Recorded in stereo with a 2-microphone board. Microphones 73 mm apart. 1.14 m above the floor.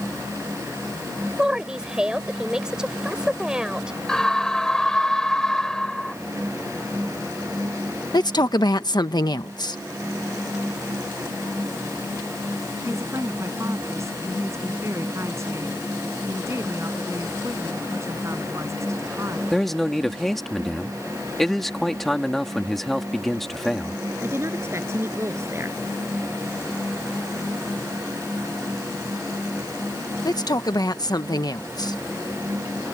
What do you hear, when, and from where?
1.4 s a woman speaking: 10° right (ahead or behind)
4.1 s a scream: 5° left (ahead or behind)
8.1 s a man speaking: 70° left (ahead or behind)
12.8 s a woman speaking: 40° right (ahead or behind)
19.5 s a man speaking: centre (ahead or behind)
24.2 s a woman speaking: 35° right (ahead or behind)
30.2 s a man speaking: 60° left (ahead or behind)